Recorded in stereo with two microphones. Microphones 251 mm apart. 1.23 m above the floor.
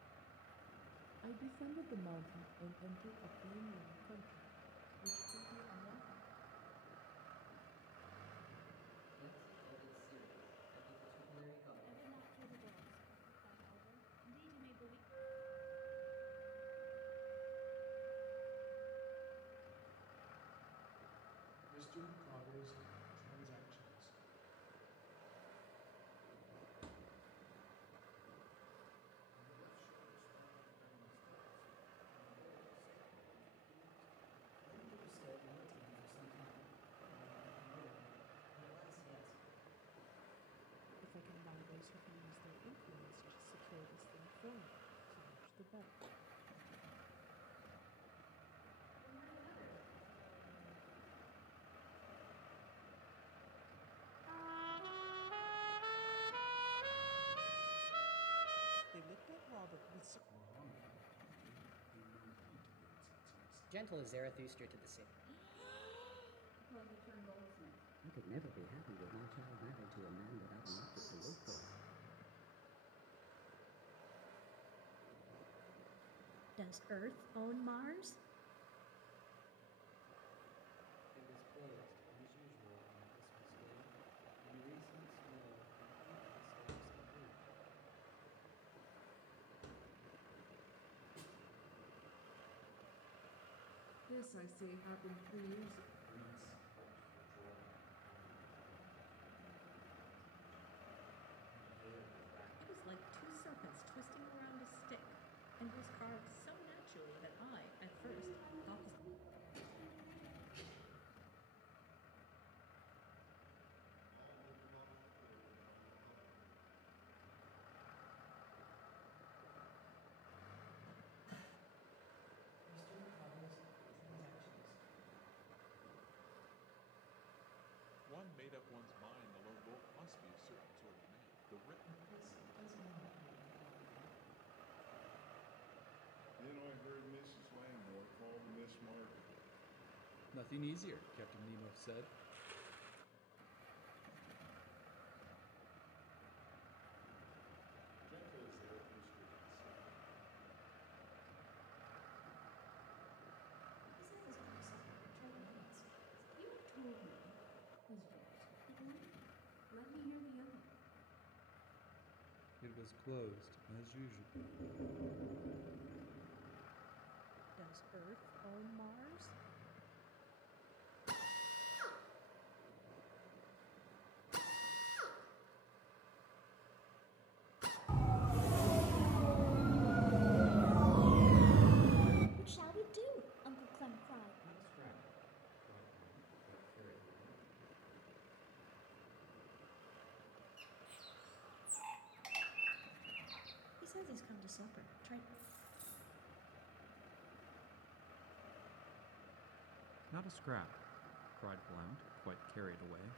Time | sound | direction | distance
1.2 | a woman speaking | 55° right (ahead or behind) | 0.5 m
5.0 | a bicycle bell | 75° right (ahead or behind) | 8 m
9.2 | a man speaking | 65° right (ahead or behind) | 7.5 m
11.8 | a woman speaking | 30° right (ahead or behind) | 1.6 m
15.1 | a flute | 50° right (ahead or behind) | 4 m
21.7 | a man speaking | 5° right (ahead or behind) | 4 m
26.8 | a thud | 20° right (ahead or behind) | 1.1 m
29.3 | a man speaking | 70° right (ahead or behind) | 5.5 m
34.6 | a man speaking | centre (ahead or behind) | 6 m
41.0 | a woman speaking | 35° right (ahead or behind) | 0.8 m
46.0 | a microwave | 20° right (ahead or behind) | 0.6 m
49.0 | a woman speaking | 25° left (ahead or behind) | 4.5 m
54.3 | a trumpet | 20° right (ahead or behind) | 0.9 m
58.9 | a woman speaking | 30° right (ahead or behind) | 0.6 m
60.3 | a man speaking | 20° left (ahead or behind) | 2.5 m
63.7 | a man speaking | 40° right (ahead or behind) | 0.9 m
65.2 | a gasp | 20° left (ahead or behind) | 1.1 m
66.6 | a woman speaking | 5° left (ahead or behind) | 3 m
68.0 | a man speaking | 45° right (ahead or behind) | 0.9 m
70.7 | laughter | 75° right (ahead or behind) | 4 m
76.6 | a woman speaking | 50° right (ahead or behind) | 0.6 m
81.1 | a man speaking | 35° right (ahead or behind) | 3 m
86.7 | a thud | 70° right (ahead or behind) | 2 m
91.2 | a snare drum | 35° right (ahead or behind) | 4.5 m
94.1 | a woman speaking | 70° left (ahead or behind) | 1.0 m
95.9 | a man speaking | centre (ahead or behind) | 8 m
102.6 | a woman speaking | 45° left (ahead or behind) | 1.2 m
107.9 | a child speaking | 85° right | 6 m
114.1 | a man speaking | 65° right (ahead or behind) | 8.5 m
120.9 | a cupboard door | 65° left (ahead or behind) | 1.5 m
122.7 | a man speaking | 5° right (ahead or behind) | 8.5 m
128.1 | a man speaking | 5° right (ahead or behind) | 1.3 m
131.8 | a woman speaking | centre (ahead or behind) | 7.5 m
136.4 | a man speaking | 35° right (ahead or behind) | 1.8 m
140.3 | a man speaking | 40° left (ahead or behind) | 0.7 m
142.2 | crushing | 10° right (ahead or behind) | 0.6 m
148.1 | a man speaking | 25° right (ahead or behind) | 3.5 m
154.0 | a woman speaking | 50° right (ahead or behind) | 6 m
156.4 | a woman speaking | 75° left (ahead or behind) | 1.9 m
162.6 | a man speaking | 40° left (ahead or behind) | 0.7 m
164.3 | knocking | 55° left (ahead or behind) | 2 m
167.6 | a woman speaking | 35° right (ahead or behind) | 0.5 m
171.1 | a drill | 65° left (ahead or behind) | 1.9 m
177.9 | a siren | 10° left (ahead or behind) | 4.5 m
182.4 | a woman speaking | 25° left (ahead or behind) | 1.1 m
184.4 | a man speaking | 35° right (ahead or behind) | 3.5 m
190.6 | a bird | 5° right (ahead or behind) | 1.5 m
193.8 | a woman speaking | 55° right (ahead or behind) | 1.3 m
195.3 | keys jangling | 5° left (ahead or behind) | 7 m
200.1 | a man speaking | 65° right (ahead or behind) | 0.5 m